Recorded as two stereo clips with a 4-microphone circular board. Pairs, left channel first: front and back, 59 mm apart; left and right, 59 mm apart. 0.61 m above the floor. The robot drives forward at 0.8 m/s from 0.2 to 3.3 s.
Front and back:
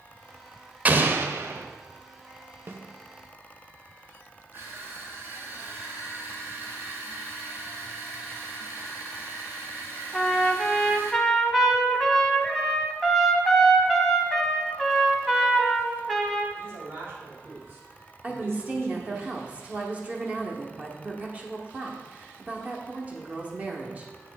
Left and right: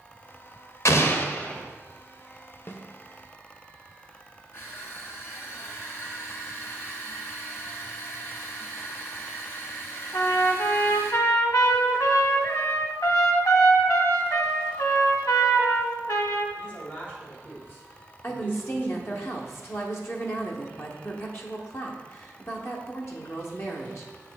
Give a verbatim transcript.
I've been staying at their house till I was driven out of it by the perpetual clack about that Thornton girl's marriage.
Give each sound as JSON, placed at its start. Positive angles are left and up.
{"t": 0.8, "sound": "an explosion", "azimuth_deg": 120, "distance_m": 0.5}
{"t": 2.7, "sound": "a snare drum", "azimuth_deg": 135, "distance_m": 0.6}
{"t": 4.5, "sound": "crushing", "azimuth_deg": 135, "distance_m": 1.4}
{"t": 10.1, "sound": "a trumpet", "azimuth_deg": 85, "distance_m": 0.7}
{"t": 16.6, "sound": "a man speaking", "azimuth_deg": 140, "distance_m": 2.5}
{"t": 18.2, "sound": "a woman speaking", "azimuth_deg": 125, "distance_m": 1.1}